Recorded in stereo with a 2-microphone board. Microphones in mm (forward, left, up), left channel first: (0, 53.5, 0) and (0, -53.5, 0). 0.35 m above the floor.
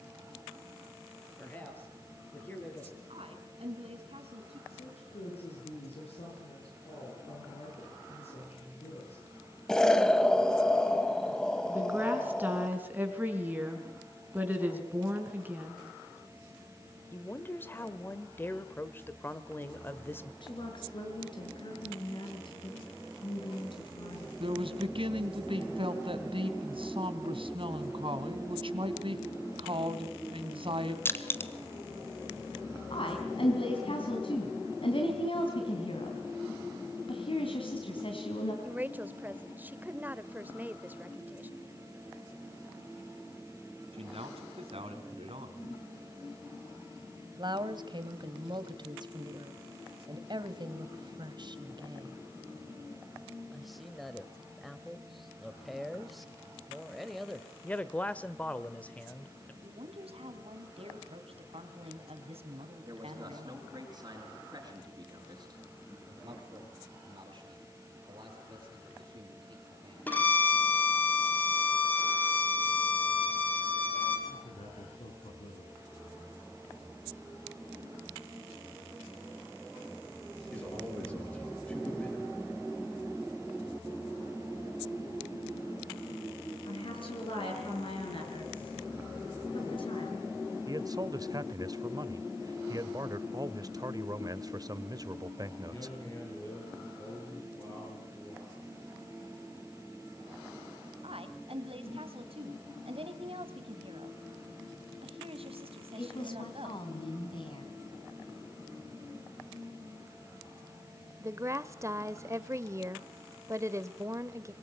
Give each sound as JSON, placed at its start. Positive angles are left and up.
{"t": 1.4, "sound": "a man speaking", "side_deg": 15, "distance_m": 6.5}
{"t": 3.1, "sound": "a woman speaking", "side_deg": -65, "distance_m": 3.5}
{"t": 4.7, "sound": "a woman speaking", "side_deg": 70, "distance_m": 8.5}
{"t": 9.7, "sound": "an explosion", "side_deg": 5, "distance_m": 1.4}
{"t": 11.7, "sound": "a woman speaking", "side_deg": -15, "distance_m": 4.5}
{"t": 17.1, "sound": "a woman speaking", "side_deg": 20, "distance_m": 1.3}
{"t": 20.4, "sound": "a woman speaking", "side_deg": 50, "distance_m": 6.0}
{"t": 24.4, "sound": "a man speaking", "side_deg": -55, "distance_m": 2.0}
{"t": 31.1, "sound": "crushing", "side_deg": 20, "distance_m": 1.4}
{"t": 32.9, "sound": "a woman speaking", "side_deg": 55, "distance_m": 3.5}
{"t": 38.6, "sound": "a woman speaking", "side_deg": -15, "distance_m": 0.9}
{"t": 43.9, "sound": "a man speaking", "side_deg": -65, "distance_m": 3.5}
{"t": 47.4, "sound": "a woman speaking", "side_deg": -45, "distance_m": 1.8}
{"t": 53.5, "sound": "a man speaking", "side_deg": 0, "distance_m": 1.3}
{"t": 57.6, "sound": "a man speaking", "side_deg": 15, "distance_m": 0.8}
{"t": 59.6, "sound": "a woman speaking", "side_deg": -65, "distance_m": 3.5}
{"t": 62.9, "sound": "a man speaking", "side_deg": -30, "distance_m": 5.0}
{"t": 66.1, "sound": "a man speaking", "side_deg": -45, "distance_m": 6.5}
{"t": 70.1, "sound": "a violin", "side_deg": 15, "distance_m": 4.5}
{"t": 74.3, "sound": "a man speaking", "side_deg": 70, "distance_m": 4.5}
{"t": 80.5, "sound": "a man speaking", "side_deg": 15, "distance_m": 7.5}
{"t": 86.7, "sound": "a woman speaking", "side_deg": 55, "distance_m": 6.5}
{"t": 90.7, "sound": "a man speaking", "side_deg": -35, "distance_m": 1.0}
{"t": 95.6, "sound": "a man speaking", "side_deg": 30, "distance_m": 7.0}
{"t": 101.0, "sound": "a woman speaking", "side_deg": -60, "distance_m": 2.0}
{"t": 106.0, "sound": "a woman speaking", "side_deg": 50, "distance_m": 3.5}
{"t": 111.2, "sound": "a woman speaking", "side_deg": -25, "distance_m": 1.0}